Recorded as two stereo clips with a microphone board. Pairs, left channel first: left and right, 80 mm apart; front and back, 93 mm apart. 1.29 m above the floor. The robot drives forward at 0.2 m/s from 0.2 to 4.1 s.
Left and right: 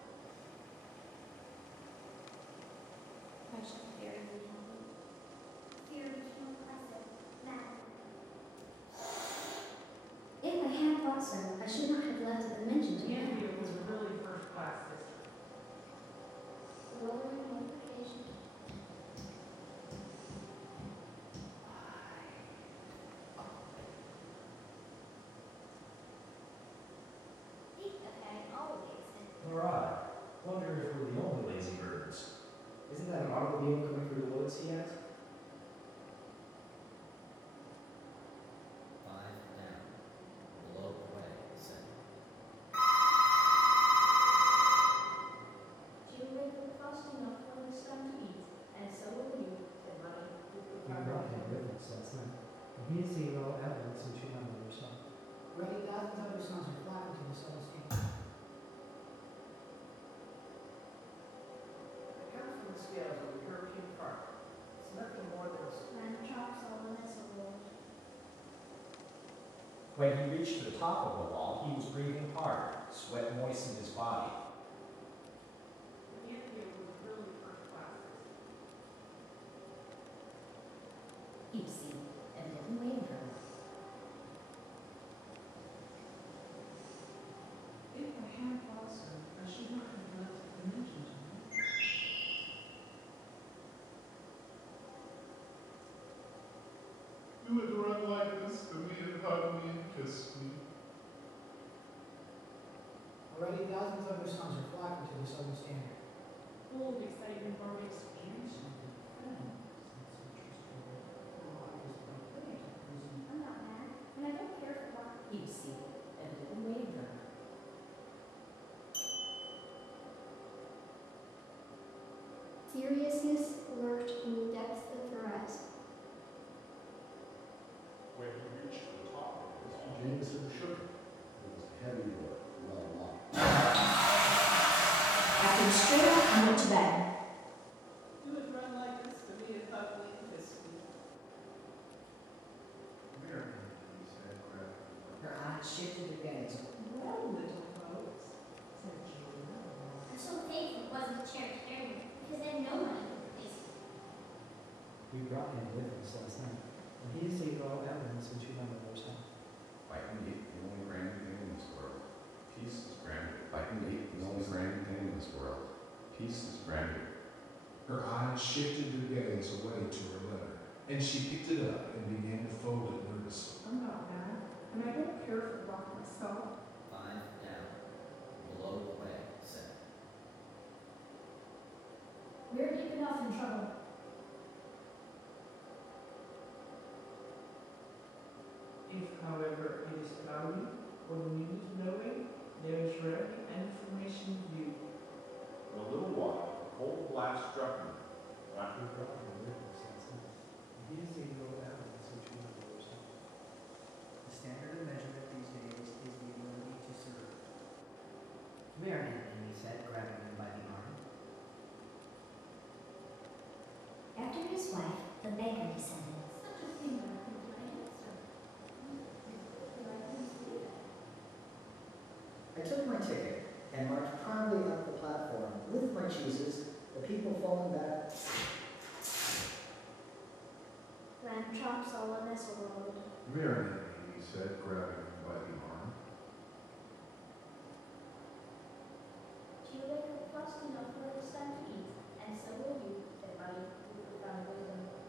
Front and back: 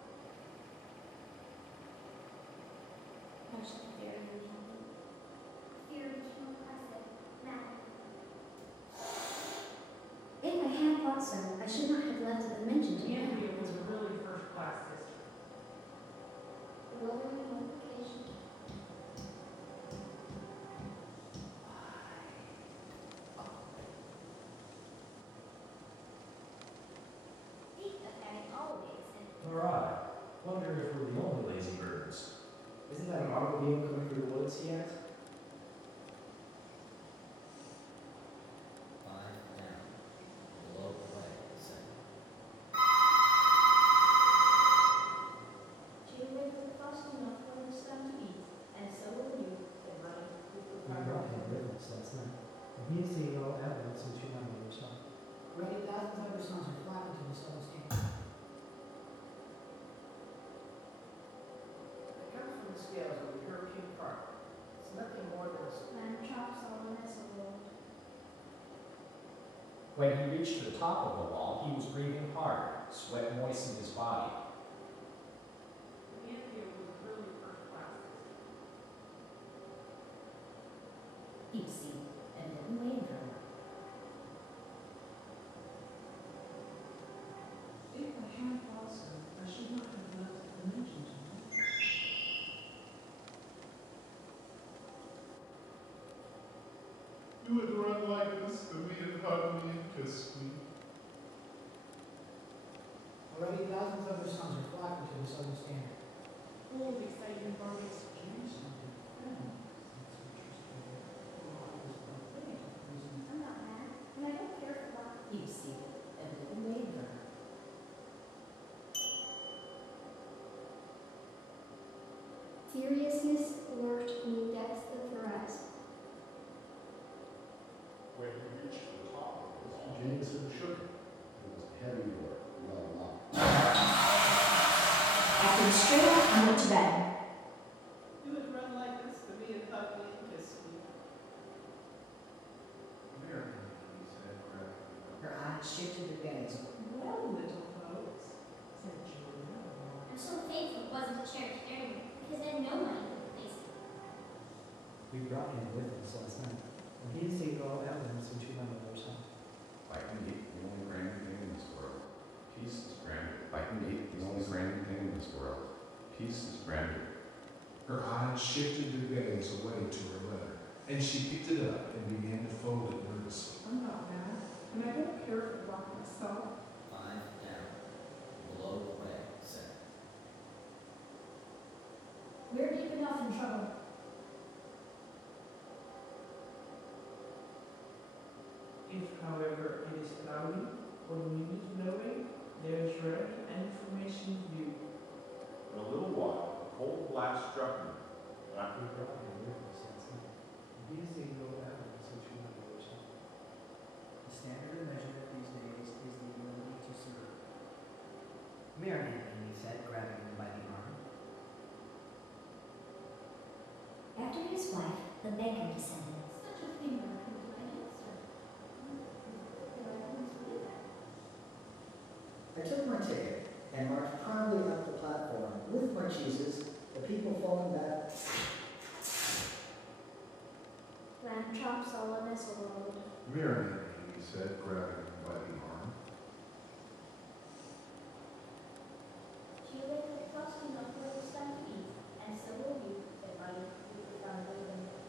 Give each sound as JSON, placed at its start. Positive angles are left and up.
{"t": 3.5, "sound": "a woman speaking", "azimuth_deg": 175, "distance_m": 0.5}
{"t": 5.7, "sound": "a woman speaking", "azimuth_deg": 85, "distance_m": 0.7}
{"t": 8.6, "sound": "a hiss", "azimuth_deg": 65, "distance_m": 0.6}
{"t": 10.4, "sound": "a woman speaking", "azimuth_deg": 115, "distance_m": 0.7}
{"t": 12.9, "sound": "a woman speaking", "azimuth_deg": -160, "distance_m": 1.2}
{"t": 16.9, "sound": "a woman speaking", "azimuth_deg": 145, "distance_m": 1.6}
{"t": 18.3, "sound": "tapping", "azimuth_deg": -95, "distance_m": 0.9}
{"t": 21.6, "sound": "whispering", "azimuth_deg": -160, "distance_m": 1.0}
{"t": 27.8, "sound": "a woman speaking", "azimuth_deg": 85, "distance_m": 0.9}
{"t": 29.4, "sound": "a man speaking", "azimuth_deg": 125, "distance_m": 1.6}
{"t": 32.9, "sound": "a man speaking", "azimuth_deg": 95, "distance_m": 0.6}
{"t": 39.0, "sound": "a man speaking", "azimuth_deg": -45, "distance_m": 0.6}
{"t": 42.7, "sound": "a phone ringing", "azimuth_deg": 155, "distance_m": 1.3}
{"t": 46.1, "sound": "a woman speaking", "azimuth_deg": 145, "distance_m": 1.1}
{"t": 50.9, "sound": "a man speaking", "azimuth_deg": -35, "distance_m": 0.8}
{"t": 55.5, "sound": "a man speaking", "azimuth_deg": 125, "distance_m": 1.6}
{"t": 57.9, "sound": "a thud", "azimuth_deg": 115, "distance_m": 1.9}
{"t": 62.2, "sound": "a man speaking", "azimuth_deg": 140, "distance_m": 1.1}
{"t": 65.9, "sound": "a woman speaking", "azimuth_deg": 100, "distance_m": 1.5}
{"t": 70.0, "sound": "a man speaking", "azimuth_deg": 155, "distance_m": 1.5}
{"t": 76.1, "sound": "a woman speaking", "azimuth_deg": 95, "distance_m": 1.5}
{"t": 81.5, "sound": "a woman speaking", "azimuth_deg": -170, "distance_m": 1.3}
{"t": 87.9, "sound": "a woman speaking", "azimuth_deg": 155, "distance_m": 1.6}
{"t": 91.5, "sound": "a bird", "azimuth_deg": -160, "distance_m": 1.3}
{"t": 97.4, "sound": "a man speaking", "azimuth_deg": 125, "distance_m": 1.4}
{"t": 103.3, "sound": "a man speaking", "azimuth_deg": 125, "distance_m": 1.4}
{"t": 106.7, "sound": "a woman speaking", "azimuth_deg": 125, "distance_m": 0.5}
{"t": 108.1, "sound": "a woman speaking", "azimuth_deg": 150, "distance_m": 0.9}
{"t": 113.3, "sound": "a woman speaking", "azimuth_deg": 60, "distance_m": 0.7}
{"t": 115.3, "sound": "a woman speaking", "azimuth_deg": 130, "distance_m": 1.3}
{"t": 118.9, "sound": "a clink", "azimuth_deg": 85, "distance_m": 0.9}
{"t": 122.7, "sound": "a woman speaking", "azimuth_deg": 180, "distance_m": 0.7}
{"t": 128.2, "sound": "a man speaking", "azimuth_deg": 160, "distance_m": 0.8}
{"t": 129.6, "sound": "a man speaking", "azimuth_deg": -130, "distance_m": 1.0}
{"t": 133.3, "sound": "a toilet flushing", "azimuth_deg": -175, "distance_m": 0.7}
{"t": 135.4, "sound": "a woman speaking", "azimuth_deg": 105, "distance_m": 0.7}
{"t": 138.2, "sound": "a man speaking", "azimuth_deg": 100, "distance_m": 0.8}
{"t": 143.1, "sound": "a man speaking", "azimuth_deg": -125, "distance_m": 0.9}
{"t": 145.2, "sound": "a man speaking", "azimuth_deg": 85, "distance_m": 0.9}
{"t": 146.8, "sound": "a woman speaking", "azimuth_deg": 65, "distance_m": 0.7}
{"t": 150.1, "sound": "a woman speaking", "azimuth_deg": 150, "distance_m": 1.9}
{"t": 155.1, "sound": "a man speaking", "azimuth_deg": -115, "distance_m": 0.5}
{"t": 159.9, "sound": "a man speaking", "azimuth_deg": -150, "distance_m": 1.1}
{"t": 163.5, "sound": "a man speaking", "azimuth_deg": -75, "distance_m": 0.6}
{"t": 167.9, "sound": "a man speaking", "azimuth_deg": 85, "distance_m": 1.2}
{"t": 173.6, "sound": "a woman speaking", "azimuth_deg": 155, "distance_m": 1.7}
{"t": 176.9, "sound": "a man speaking", "azimuth_deg": -155, "distance_m": 1.0}
{"t": 182.5, "sound": "a woman speaking", "azimuth_deg": 145, "distance_m": 1.9}
{"t": 188.9, "sound": "a woman speaking", "azimuth_deg": 95, "distance_m": 1.3}
{"t": 195.7, "sound": "a man speaking", "azimuth_deg": 90, "distance_m": 0.9}
{"t": 198.7, "sound": "a man speaking", "azimuth_deg": 150, "distance_m": 1.1}
{"t": 204.2, "sound": "a man speaking", "azimuth_deg": -10, "distance_m": 0.5}
{"t": 208.8, "sound": "a man speaking", "azimuth_deg": -75, "distance_m": 0.6}
{"t": 214.2, "sound": "a woman speaking", "azimuth_deg": 170, "distance_m": 0.9}
{"t": 216.3, "sound": "a woman speaking", "azimuth_deg": 155, "distance_m": 0.9}
{"t": 222.6, "sound": "a man speaking", "azimuth_deg": 180, "distance_m": 0.7}
{"t": 228.1, "sound": "tearing paper", "azimuth_deg": 125, "distance_m": 0.5}
{"t": 231.2, "sound": "a woman speaking", "azimuth_deg": -50, "distance_m": 0.6}
{"t": 233.3, "sound": "a man speaking", "azimuth_deg": 95, "distance_m": 1.0}
{"t": 239.6, "sound": "a woman speaking", "azimuth_deg": 175, "distance_m": 1.1}